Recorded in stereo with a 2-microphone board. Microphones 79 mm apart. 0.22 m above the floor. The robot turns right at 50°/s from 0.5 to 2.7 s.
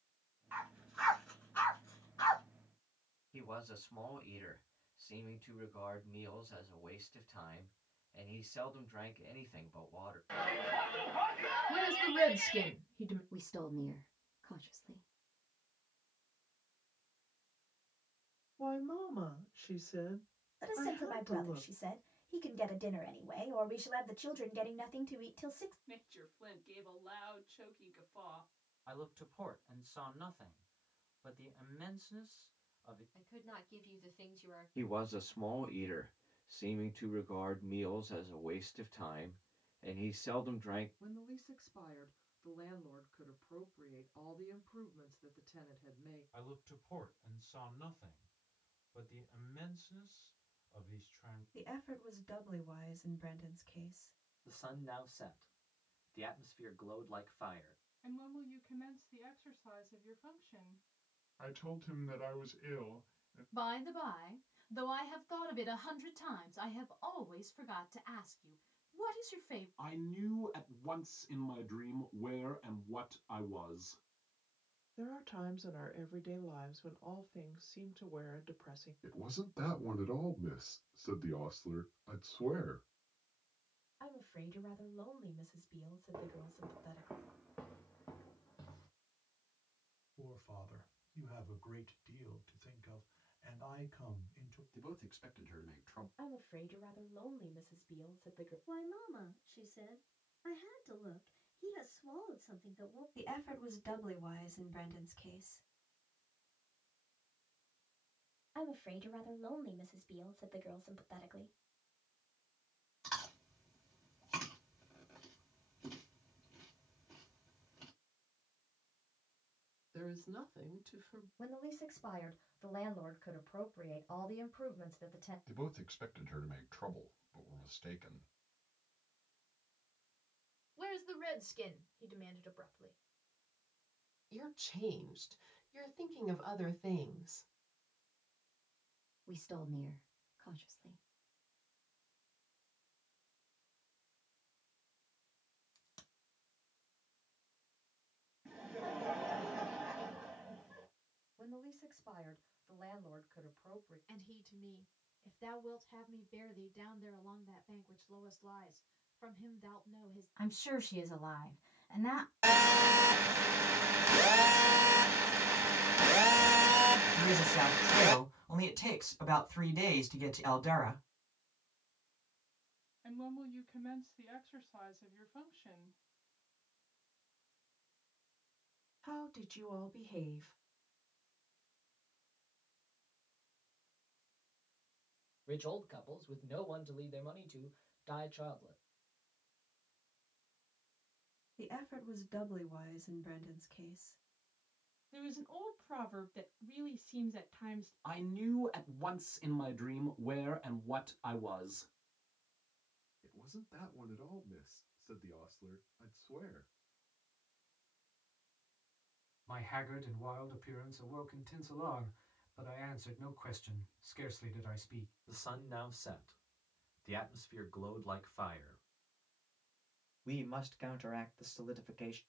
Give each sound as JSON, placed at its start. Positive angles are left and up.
{"t": 0.5, "sound": "a dog barking", "side_deg": -25, "distance_m": 1.4}
{"t": 3.3, "sound": "a man speaking", "side_deg": 30, "distance_m": 1.9}
{"t": 10.3, "sound": "a shout", "side_deg": 30, "distance_m": 1.7}
{"t": 11.7, "sound": "a woman speaking", "side_deg": 30, "distance_m": 2.0}
{"t": 13.3, "sound": "a woman speaking", "side_deg": 45, "distance_m": 1.5}
{"t": 18.6, "sound": "a woman speaking", "side_deg": 30, "distance_m": 1.9}
{"t": 20.6, "sound": "a woman speaking", "side_deg": 25, "distance_m": 1.5}
{"t": 25.9, "sound": "a woman speaking", "side_deg": 0, "distance_m": 1.4}
{"t": 28.9, "sound": "a man speaking", "side_deg": -15, "distance_m": 1.4}
{"t": 33.1, "sound": "a woman speaking", "side_deg": 20, "distance_m": 1.6}
{"t": 34.8, "sound": "a man speaking", "side_deg": 35, "distance_m": 1.6}
{"t": 41.0, "sound": "a woman speaking", "side_deg": 20, "distance_m": 2.0}
{"t": 46.3, "sound": "a man speaking", "side_deg": 30, "distance_m": 2.0}
{"t": 51.5, "sound": "a woman speaking", "side_deg": 40, "distance_m": 2.0}
{"t": 54.5, "sound": "a man speaking", "side_deg": 25, "distance_m": 1.5}
{"t": 58.0, "sound": "a woman speaking", "side_deg": 30, "distance_m": 2.0}
{"t": 61.4, "sound": "a man speaking", "side_deg": 5, "distance_m": 1.4}
{"t": 63.5, "sound": "a woman speaking", "side_deg": 40, "distance_m": 1.3}
{"t": 69.8, "sound": "a man speaking", "side_deg": 10, "distance_m": 1.7}
{"t": 75.0, "sound": "a woman speaking", "side_deg": 10, "distance_m": 1.0}
{"t": 79.0, "sound": "a man speaking", "side_deg": 15, "distance_m": 1.3}
{"t": 84.0, "sound": "a woman speaking", "side_deg": 40, "distance_m": 1.9}
{"t": 86.1, "sound": "footsteps", "side_deg": -50, "distance_m": 0.9}
{"t": 90.2, "sound": "a man speaking", "side_deg": 40, "distance_m": 2.0}
{"t": 94.7, "sound": "a man speaking", "side_deg": 15, "distance_m": 1.9}
{"t": 96.2, "sound": "a woman speaking", "side_deg": 25, "distance_m": 1.0}
{"t": 98.7, "sound": "a woman speaking", "side_deg": 30, "distance_m": 1.5}
{"t": 103.2, "sound": "a woman speaking", "side_deg": 30, "distance_m": 2.0}
{"t": 108.5, "sound": "a woman speaking", "side_deg": -5, "distance_m": 1.5}
{"t": 113.0, "sound": "chewing", "side_deg": 5, "distance_m": 1.6}
{"t": 119.9, "sound": "a woman speaking", "side_deg": -15, "distance_m": 1.2}
{"t": 121.4, "sound": "a woman speaking", "side_deg": 30, "distance_m": 1.1}
{"t": 125.5, "sound": "a man speaking", "side_deg": 10, "distance_m": 1.1}
{"t": 130.8, "sound": "a woman speaking", "side_deg": 5, "distance_m": 1.2}
{"t": 134.3, "sound": "a woman speaking", "side_deg": 0, "distance_m": 1.1}
{"t": 139.3, "sound": "a woman speaking", "side_deg": 10, "distance_m": 1.2}
{"t": 145.8, "sound": "a crack", "side_deg": 60, "distance_m": 0.7}
{"t": 148.4, "sound": "laughter", "side_deg": -5, "distance_m": 1.6}
{"t": 151.4, "sound": "a woman speaking", "side_deg": -10, "distance_m": 1.3}
{"t": 154.1, "sound": "a woman speaking", "side_deg": 20, "distance_m": 1.4}
{"t": 160.4, "sound": "a woman speaking", "side_deg": 35, "distance_m": 1.2}
{"t": 162.4, "sound": "a phone buzzing", "side_deg": -35, "distance_m": 0.7}
{"t": 167.2, "sound": "a man speaking", "side_deg": 40, "distance_m": 2.0}
{"t": 173.0, "sound": "a woman speaking", "side_deg": 0, "distance_m": 1.1}
{"t": 179.0, "sound": "a woman speaking", "side_deg": 10, "distance_m": 1.6}
{"t": 185.5, "sound": "a man speaking", "side_deg": 20, "distance_m": 1.3}
{"t": 191.6, "sound": "a woman speaking", "side_deg": 30, "distance_m": 1.3}
{"t": 195.1, "sound": "a woman speaking", "side_deg": -15, "distance_m": 0.9}
{"t": 198.0, "sound": "a man speaking", "side_deg": -15, "distance_m": 1.0}
{"t": 203.2, "sound": "a man speaking", "side_deg": 30, "distance_m": 1.8}
{"t": 209.5, "sound": "a man speaking", "side_deg": 25, "distance_m": 2.0}
{"t": 215.3, "sound": "a man speaking", "side_deg": 35, "distance_m": 2.0}
{"t": 220.2, "sound": "a man speaking", "side_deg": -5, "distance_m": 1.1}